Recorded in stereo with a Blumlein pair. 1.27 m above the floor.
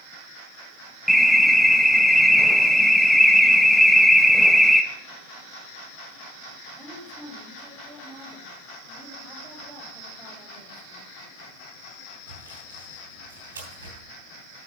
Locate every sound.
1.1 s an alarm: straight ahead, 0.9 m
6.8 s a woman speaking: 15° right, 6 m
12.3 s sawing: 70° right, 3 m